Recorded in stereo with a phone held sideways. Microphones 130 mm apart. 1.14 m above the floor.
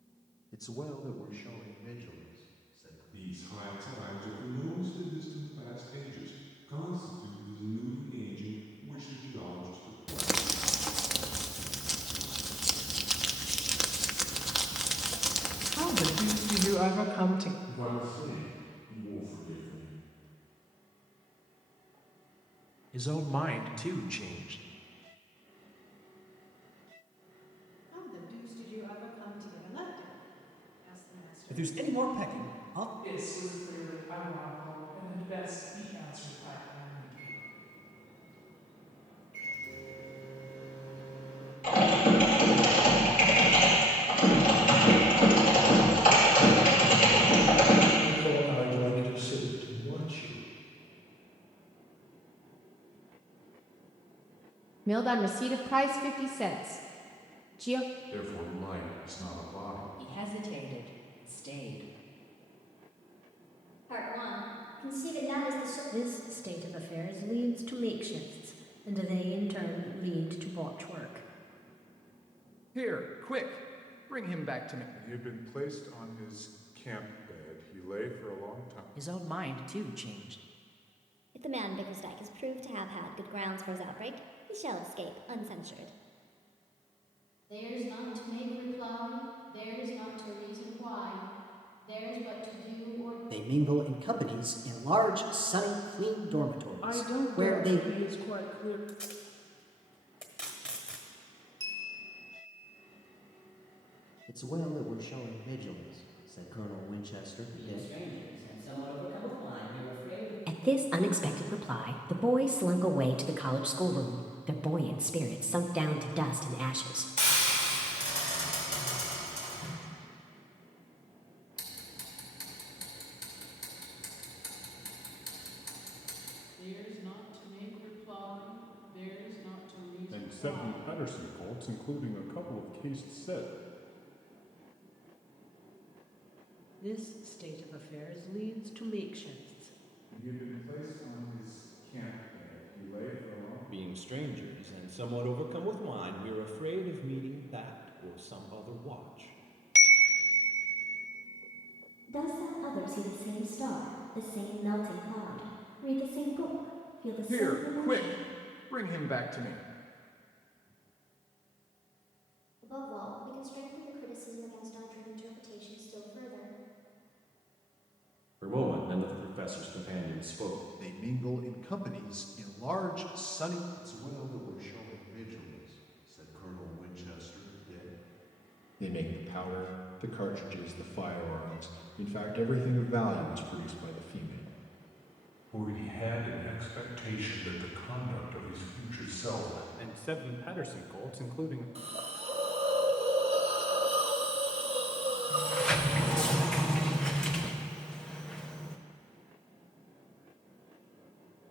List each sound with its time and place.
0.5 s a man speaking: 35° left (ahead or behind), 0.6 m; by 3.0 s 10° left (ahead or behind), 4 m
3.1 s a man speaking: 30° right (ahead or behind), 4.5 m
10.1 s crumpling: centre (ahead or behind), 0.5 m
15.8 s a woman speaking: 10° right (ahead or behind), 1.0 m
17.7 s a man speaking: 75° left (ahead or behind), 4 m
22.9 s a man speaking: 5° left (ahead or behind), 0.9 m
27.9 s a woman speaking: 80° left, 3.5 m
31.5 s a man speaking: 70° right (ahead or behind), 0.9 m
33.0 s a woman speaking: 70° left (ahead or behind), 4.5 m
37.1 s a microwave: 90° left, 3.5 m
41.6 s typing on a keyboard: 80° left, 2.5 m
48.0 s a man speaking: 80° left, 5 m
54.9 s a woman speaking: centre (ahead or behind), 0.5 m
58.1 s a man speaking: 40° left (ahead or behind), 4 m
60.0 s a woman speaking: 60° left (ahead or behind), 2.5 m
63.9 s a woman speaking: 75° left (ahead or behind), 4.5 m
65.9 s a woman speaking: 15° right (ahead or behind), 1.3 m
72.8 s a man speaking: 5° right (ahead or behind), 0.7 m
75.0 s a man speaking: 10° left (ahead or behind), 1.0 m
79.0 s a man speaking: 5° right (ahead or behind), 0.8 m
81.3 s a woman speaking: 60° right (ahead or behind), 0.6 m
87.5 s a woman speaking: 40° left (ahead or behind), 4 m
93.3 s a man speaking: 40° right (ahead or behind), 0.8 m
96.8 s a woman speaking: 45° left (ahead or behind), 1.0 m
98.9 s tape being pulled: 5° left (ahead or behind), 1.4 m
101.6 s a clink: 25° left (ahead or behind), 1.8 m
104.3 s a man speaking: 30° left (ahead or behind), 0.8 m
107.5 s a man speaking: 80° left, 4.5 m
110.5 s a woman speaking: 10° right (ahead or behind), 1.0 m
117.2 s frying: 70° left (ahead or behind), 4 m
121.6 s ticking: 35° left (ahead or behind), 3 m
126.6 s a woman speaking: 55° left (ahead or behind), 4 m
130.1 s a man speaking: 40° left (ahead or behind), 0.8 m
136.8 s a woman speaking: 5° left (ahead or behind), 1.1 m
140.1 s a man speaking: 55° left (ahead or behind), 1.7 m
143.7 s a man speaking: 55° right (ahead or behind), 0.9 m
149.8 s a chime: 60° left (ahead or behind), 0.8 m
152.1 s a woman speaking: 80° left, 1.9 m
157.3 s a man speaking: 25° left (ahead or behind), 0.9 m
162.6 s a woman speaking: 35° left (ahead or behind), 4.5 m
168.4 s a man speaking: 45° right (ahead or behind), 1.0 m
170.8 s a man speaking: 5° left (ahead or behind), 1.1 m
173.8 s a man speaking: centre (ahead or behind), 3 m
178.8 s a man speaking: 65° left (ahead or behind), 1.3 m
185.5 s a man speaking: 60° left (ahead or behind), 4 m
189.8 s a man speaking: 15° left (ahead or behind), 1.0 m
191.8 s a hiss: 50° right (ahead or behind), 0.6 m
195.3 s a sliding door: 5° left (ahead or behind), 0.7 m